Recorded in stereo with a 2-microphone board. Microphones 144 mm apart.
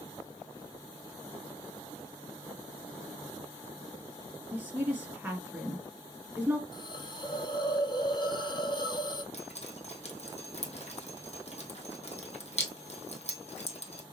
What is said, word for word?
My sweetest Catherine is not...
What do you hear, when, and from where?
4.5 s a woman speaking: 10° right (ahead or behind), 1.8 m
6.7 s a hiss: 35° left (ahead or behind), 0.8 m
9.3 s dripping: 50° left (ahead or behind), 1.4 m